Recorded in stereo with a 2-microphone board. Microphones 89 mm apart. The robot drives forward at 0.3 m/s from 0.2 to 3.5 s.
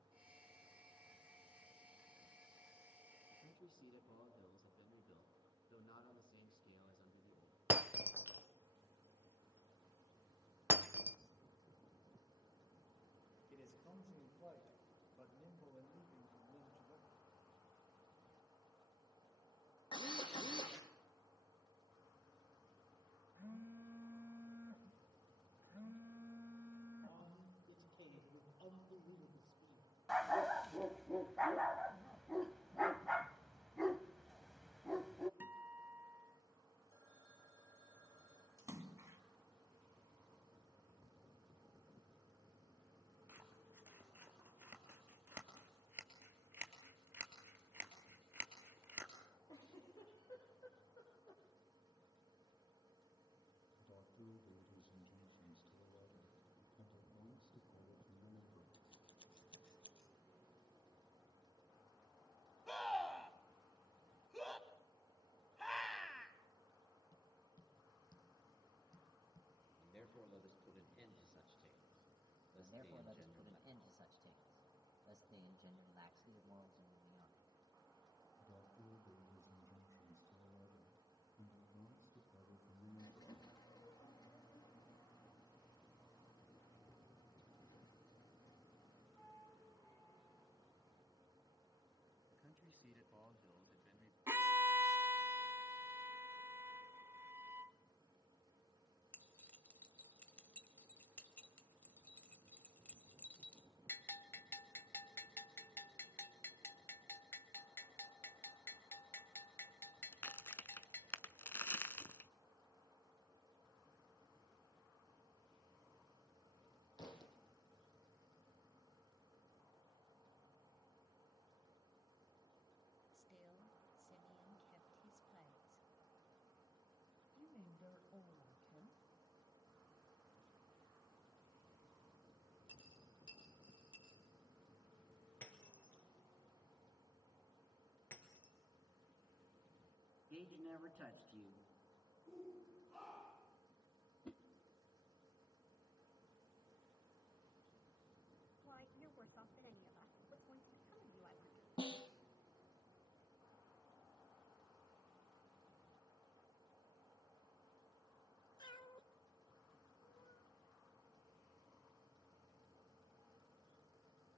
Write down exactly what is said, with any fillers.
The country seat at Bald Hills had been rebuilt, though not on the same scale as under the old. It is clumsy in flight, but nimble in leaping from limb to limb. It's cave with unbelievable speed. Doctor obeyed his injunctions to the letter, and at once departed from the neighbor. Therefore let us put an end to such tales. Lest Therefore let us put an end to such tales, lest they engender laxity of morals and beyond. Doctor obeyed his injunctions to the letter, and at once departed from the neighbor. The country seat at Bald Hills had been rebuilt. Still, Simeon kept his place. You mean they're all like him? Gage never touched you. Why, you're worse off than any of us. What's going to become of you, I wonder?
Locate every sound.
3.3 s a man speaking: 65° left (ahead or behind), 3 m
7.7 s breaking glass: 20° right (ahead or behind), 0.6 m
13.5 s a man speaking: 5° left (ahead or behind), 6 m
19.9 s a drill: 65° left (ahead or behind), 6.5 m
23.4 s a phone buzzing: 20° right (ahead or behind), 3 m
27.0 s a man speaking: 65° left (ahead or behind), 7 m
30.1 s a dog barking: centre (ahead or behind), 0.5 m
35.4 s a guitar: 20° right (ahead or behind), 1.2 m
36.9 s a phone ringing: 50° left (ahead or behind), 4 m
38.6 s a splash: 35° right (ahead or behind), 2 m
43.3 s scissors: 20° right (ahead or behind), 3 m
49.5 s a giggle: 50° left (ahead or behind), 6.5 m
53.8 s a man speaking: 75° left (ahead or behind), 6 m
58.7 s scissors: 70° left (ahead or behind), 3 m
62.7 s a scream: 5° left (ahead or behind), 1.6 m
67.1 s tapping: 50° left (ahead or behind), 2.5 m
69.8 s a man speaking: 15° left (ahead or behind), 5.5 m
72.6 s a man speaking: 40° right (ahead or behind), 1.7 m
78.4 s a man speaking: 35° left (ahead or behind), 7.5 m
83.0 s a squeak: 45° left (ahead or behind), 4 m
89.1 s a flute: 30° left (ahead or behind), 9.5 m
92.3 s a man speaking: 15° right (ahead or behind), 1.5 m
94.3 s a violin: 30° right (ahead or behind), 0.8 m
99.1 s keys jangling: 15° left (ahead or behind), 0.9 m
103.9 s a bell: 30° left (ahead or behind), 1.0 m
110.1 s a crack: 25° left (ahead or behind), 0.5 m
117.0 s a thud: 55° left (ahead or behind), 3 m
123.1 s a woman speaking: 5° left (ahead or behind), 1.5 m
127.3 s a woman speaking: 15° left (ahead or behind), 1.1 m
132.7 s a dropped coin: 70° left (ahead or behind), 3.5 m
135.4 s breaking glass: 20° left (ahead or behind), 2.5 m
140.3 s a man speaking: 15° right (ahead or behind), 3.5 m
142.3 s a shout: 5° right (ahead or behind), 8 m
144.2 s a whoosh: 15° left (ahead or behind), 0.8 m
148.6 s a woman speaking: 25° left (ahead or behind), 1.3 m
151.8 s a snare drum: 65° left (ahead or behind), 1.1 m
158.6 s a cat meowing: 65° left (ahead or behind), 0.7 m